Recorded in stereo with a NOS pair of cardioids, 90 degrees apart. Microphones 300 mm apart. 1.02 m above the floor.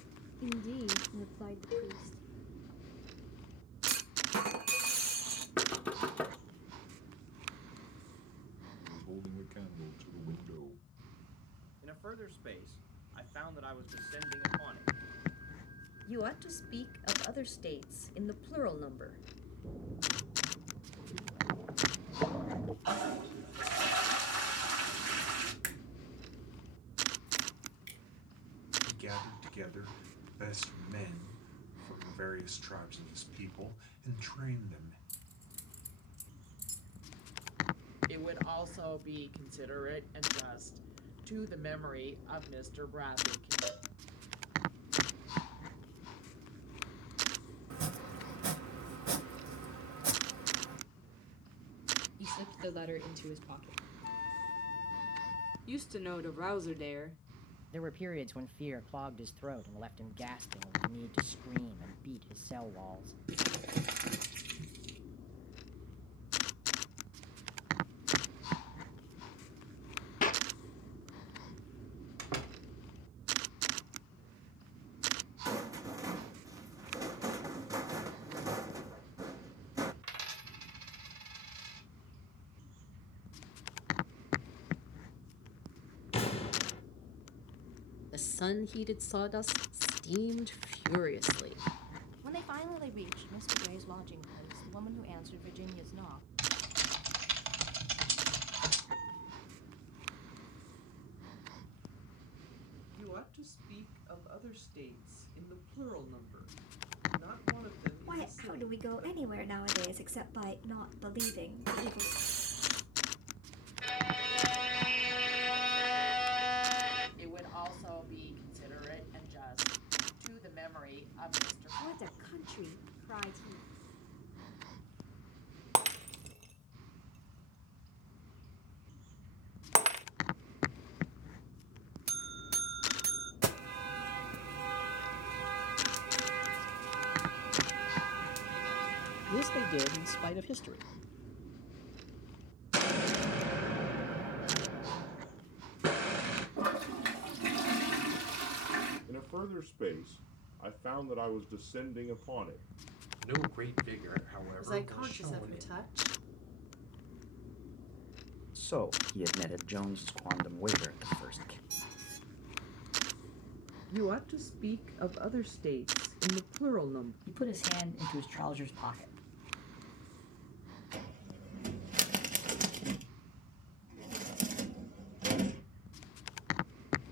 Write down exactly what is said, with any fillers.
Indeed, replied the priest. I'm holding a candle to the window. In a further space, I found that I was descending upon it. You ought to speak of other states in the plural number. We gathered together best men from the various tribes of this people and trained them. It would also be considerate and just to the memory of Mister Bradley. He slipped the letter into his pocket. Used to know the Rouser there. There were periods when fear clogged his throat and left him gasping with the need to scream and beat his cell walls. Sun-heated sawdust steamed furiously. When they finally reached Mister Gray's lodging place, the woman who answered Virginia's knock You ought to speak of other states in the plural number. Not one of them Why, is how do we go anywhere nowadays except by not believing the evil... be considerate and just to the memory of Mister What a country, cried he. This they did in spite of history. Further space, I found that I was descending upon it. No great vigor, however, was I conscious of her touch? So, he admitted Jones's quantum waver at the first kiss. You ought to speak of other states in the plural number. He put his hand into his trousers pocket.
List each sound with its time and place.
0.4 s a woman speaking: 30° left, 0.7 m; by 2.7 s 10° right, 1.6 m
1.7 s a cowbell: 55° left, 0.8 m
3.9 s a clunk: 60° right, 0.9 m
5.6 s knocking: 5° left, 0.9 m
8.8 s a man speaking: 60° right, 1.5 m
11.8 s a man speaking: 50° right, 1.5 m
13.9 s a bell: 20° right, 1.7 m
16.1 s a woman speaking: 35° left, 0.9 m
19.6 s a splash: 5° right, 0.5 m
22.9 s a toilet flushing: 55° right, 1.2 m
25.6 s a crack: 60° right, 2.5 m
28.9 s a man speaking: 70° right, 2.5 m
35.1 s keys jangling: 10° right, 1.8 m
38.1 s a woman speaking: 45° right, 1.0 m
43.6 s a cowbell: 50° right, 1.2 m
47.7 s chopping: 65° right, 1.3 m
52.2 s a woman speaking: 30° right, 1.4 m
54.0 s a flute: 40° left, 1.0 m
55.7 s a woman speaking: straight ahead, 1.8 m
57.7 s a man speaking: 5° right, 0.5 m
63.3 s crumpling: 30° right, 1.1 m
70.2 s a clap: 30° left, 0.8 m
72.2 s a door slam: 65° right, 2.5 m
75.5 s a rattle: 10° right, 0.8 m
80.0 s a dropped coin: 70° right, 2.5 m
86.1 s an explosion: 20° left, 0.9 m
88.1 s a woman speaking: 35° left, 0.8 m
92.2 s a woman speaking: 70° right, 0.9 m
96.4 s typing on a keyboard: 45° right, 1.5 m
98.9 s a piano: 40° right, 0.9 m
102.9 s a woman speaking: 55° right, 2 m
108.1 s a woman speaking: 40° right, 1.8 m
111.2 s a clunk: 50° right, 0.8 m
113.8 s a violin: 5° left, 1.4 m
117.2 s a woman speaking: 5° right, 2 m
121.8 s a woman speaking: 50° left, 0.7 m
125.8 s breaking glass: 25° right, 0.6 m
132.1 s a buzzer: 35° right, 0.6 m
133.4 s an alarm: 55° right, 1.0 m
139.3 s a man speaking: 25° left, 0.5 m
142.7 s an explosion: 65° right, 2.5 m
146.6 s a toilet flushing: 60° right, 2 m
149.1 s a man speaking: 30° right, 1.1 m
153.2 s a man speaking: 65° right, 2.5 m
154.6 s a woman speaking: 60° right, 2 m
158.6 s a man speaking: 5° left, 1.1 m
161.7 s a squeak: 40° right, 0.9 m
163.9 s a woman speaking: 40° right, 0.6 m
167.3 s a man speaking: 20° left, 1.2 m
170.9 s a cupboard door: 25° right, 0.8 m